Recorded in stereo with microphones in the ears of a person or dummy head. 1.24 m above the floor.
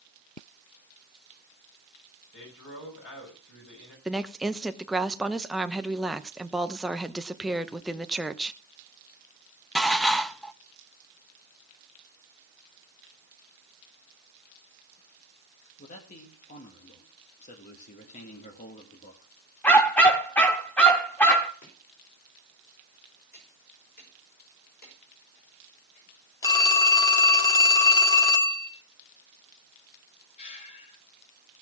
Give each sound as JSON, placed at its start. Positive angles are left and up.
{"t": 2.3, "sound": "a man speaking", "side_deg": 65, "distance_m": 6.0}
{"t": 4.0, "sound": "a woman speaking", "side_deg": 0, "distance_m": 0.8}
{"t": 9.8, "sound": "dishes clattering", "side_deg": 5, "distance_m": 0.6}
{"t": 15.8, "sound": "a man speaking", "side_deg": 45, "distance_m": 2.0}
{"t": 19.6, "sound": "a dog barking", "side_deg": 10, "distance_m": 1.1}
{"t": 21.6, "sound": "chopping", "side_deg": 50, "distance_m": 5.5}
{"t": 26.4, "sound": "a phone ringing", "side_deg": 20, "distance_m": 1.5}
{"t": 30.4, "sound": "breathing", "side_deg": 35, "distance_m": 3.0}